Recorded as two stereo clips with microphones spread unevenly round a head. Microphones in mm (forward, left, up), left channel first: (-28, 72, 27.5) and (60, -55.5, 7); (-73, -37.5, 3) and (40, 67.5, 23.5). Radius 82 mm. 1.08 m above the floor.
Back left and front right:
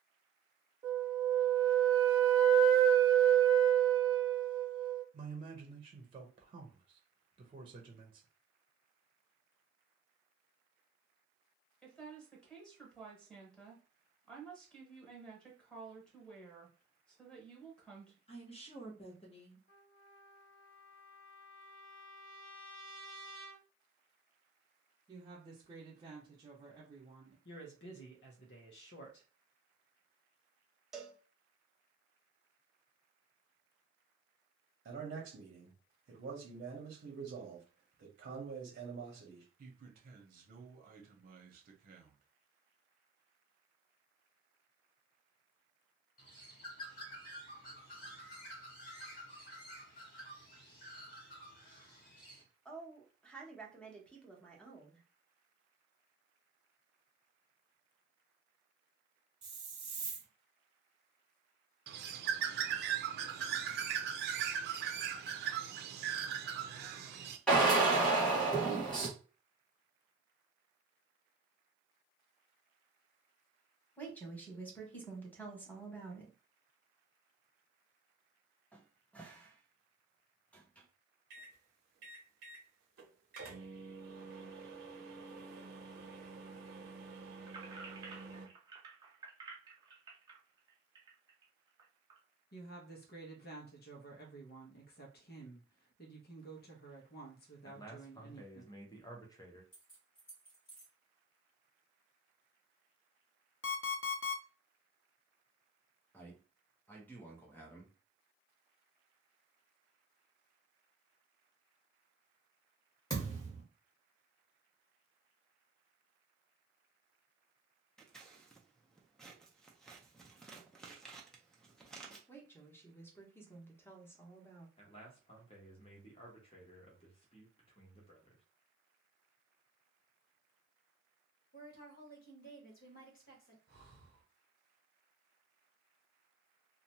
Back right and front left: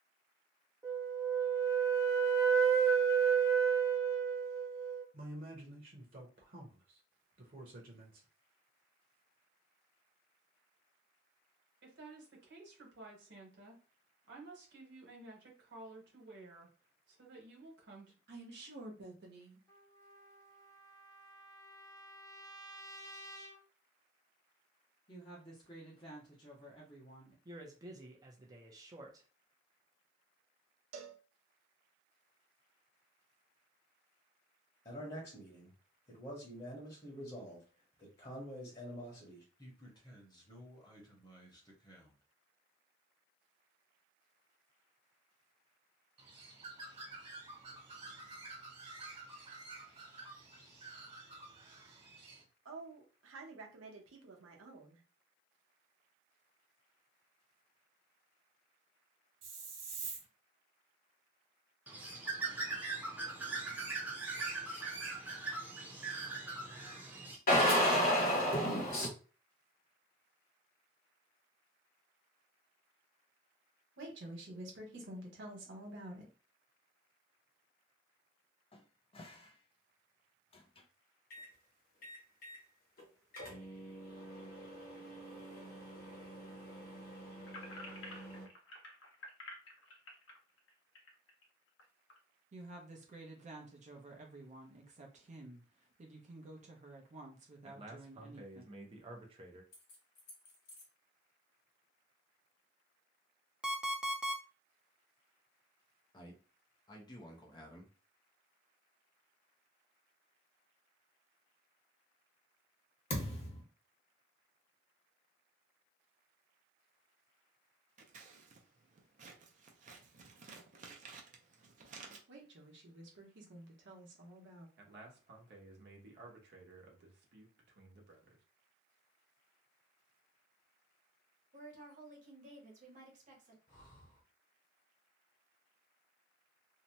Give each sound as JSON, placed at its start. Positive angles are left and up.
{"t": 0.8, "sound": "a flute", "azimuth_deg": -30, "distance_m": 0.8}
{"t": 5.1, "sound": "a man speaking", "azimuth_deg": 0, "distance_m": 0.7}
{"t": 11.8, "sound": "a woman speaking", "azimuth_deg": 35, "distance_m": 1.3}
{"t": 18.3, "sound": "a woman speaking", "azimuth_deg": 65, "distance_m": 1.0}
{"t": 19.7, "sound": "a trumpet", "azimuth_deg": 150, "distance_m": 0.6}
{"t": 25.1, "sound": "a woman speaking", "azimuth_deg": -100, "distance_m": 0.9}
{"t": 27.4, "sound": "a man speaking", "azimuth_deg": 115, "distance_m": 0.7}
{"t": 30.9, "sound": "a cowbell", "azimuth_deg": 35, "distance_m": 0.6}
{"t": 34.9, "sound": "a man speaking", "azimuth_deg": -80, "distance_m": 1.0}
{"t": 39.6, "sound": "a man speaking", "azimuth_deg": -75, "distance_m": 1.0}
{"t": 46.2, "sound": "a bird", "azimuth_deg": 95, "distance_m": 1.4}
{"t": 52.6, "sound": "a woman speaking", "azimuth_deg": 40, "distance_m": 0.9}
{"t": 59.4, "sound": "a hiss", "azimuth_deg": 10, "distance_m": 1.0}
{"t": 61.9, "sound": "a bird", "azimuth_deg": -40, "distance_m": 0.6}
{"t": 67.5, "sound": "a drill", "azimuth_deg": -145, "distance_m": 1.3}
{"t": 74.0, "sound": "a woman speaking", "azimuth_deg": 40, "distance_m": 1.2}
{"t": 78.7, "sound": "a cupboard door", "azimuth_deg": -150, "distance_m": 0.5}
{"t": 81.3, "sound": "a microwave", "azimuth_deg": -95, "distance_m": 1.0}
{"t": 87.5, "sound": "keys jangling", "azimuth_deg": -125, "distance_m": 0.9}
{"t": 92.5, "sound": "a woman speaking", "azimuth_deg": 90, "distance_m": 0.7}
{"t": 97.6, "sound": "a man speaking", "azimuth_deg": 65, "distance_m": 0.7}
{"t": 99.7, "sound": "keys jangling", "azimuth_deg": -170, "distance_m": 1.3}
{"t": 103.6, "sound": "an alarm clock", "azimuth_deg": 125, "distance_m": 0.6}
{"t": 106.1, "sound": "a man speaking", "azimuth_deg": -155, "distance_m": 0.7}
{"t": 113.1, "sound": "a thud", "azimuth_deg": 180, "distance_m": 1.0}
{"t": 118.0, "sound": "scissors", "azimuth_deg": 45, "distance_m": 0.5}
{"t": 122.3, "sound": "a woman speaking", "azimuth_deg": 45, "distance_m": 1.0}
{"t": 124.8, "sound": "a man speaking", "azimuth_deg": 65, "distance_m": 0.9}
{"t": 131.5, "sound": "a woman speaking", "azimuth_deg": 90, "distance_m": 1.2}
{"t": 133.7, "sound": "breathing", "azimuth_deg": -90, "distance_m": 1.2}